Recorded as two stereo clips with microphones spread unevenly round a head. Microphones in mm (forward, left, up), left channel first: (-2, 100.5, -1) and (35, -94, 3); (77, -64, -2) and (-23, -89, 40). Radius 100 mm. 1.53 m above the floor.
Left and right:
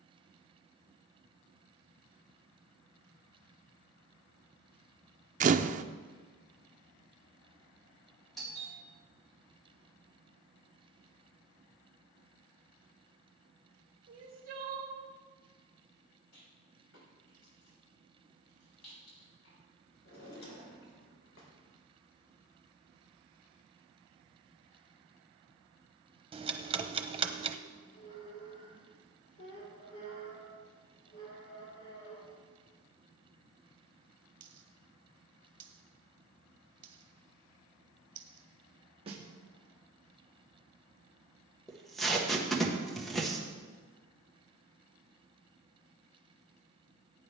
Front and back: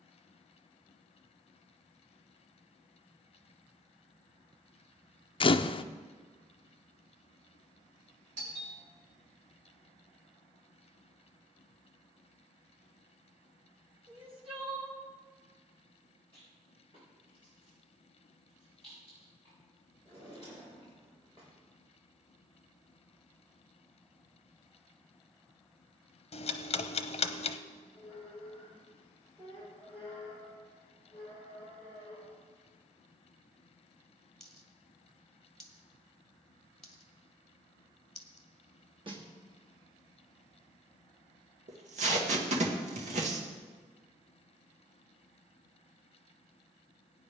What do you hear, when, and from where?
5.4 s a camera shutter: 35° right, 0.5 m
8.4 s a doorbell: 170° right, 4.5 m
14.1 s crying: 130° right, 3 m
16.3 s a rattle: 125° left, 6 m
20.1 s a drawer: 130° left, 3.5 m
26.3 s ticking: 15° right, 0.8 m
27.7 s a squeak: 125° left, 3.5 m
34.4 s a dropped coin: 100° right, 1.6 m
39.1 s a snare drum: 145° right, 2 m
41.7 s tape being pulled: 170° right, 1.4 m